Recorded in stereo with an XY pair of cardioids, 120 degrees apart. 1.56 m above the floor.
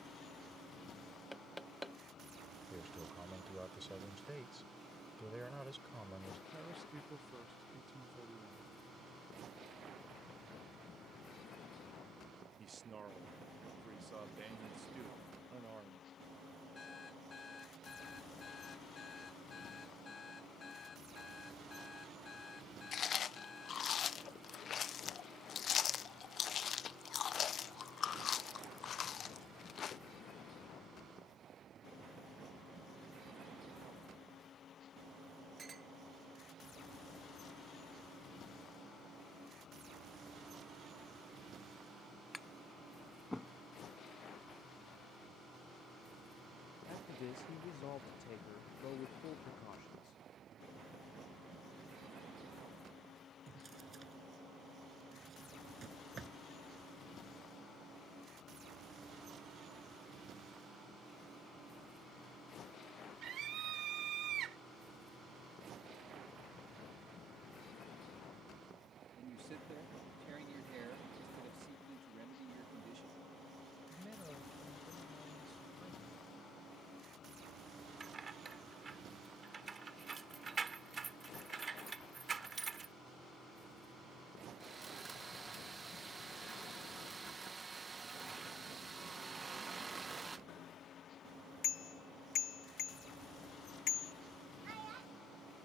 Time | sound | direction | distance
1.3 | knocking | 5° left | ?
2.7 | a man speaking | 10° right | ?
6.5 | a man speaking | 15° right | ?
12.6 | a man speaking | 35° right | ?
16.8 | an alarm clock | 35° left | ?
22.9 | chewing | 50° left | ?
35.6 | a clink | 35° right | ?
42.3 | tapping | 10° left | ?
46.9 | a man speaking | 65° left | ?
53.5 | a drawer | 35° right | ?
63.2 | a scream | 60° right | ?
69.2 | a man speaking | 50° right | ?
73.9 | a man speaking | 10° left | ?
78.0 | keys jangling | 30° right | ?
84.6 | sawing | 25° right | ?
90.5 | a bicycle bell | 60° left | ?
94.6 | a child speaking | 60° right | ?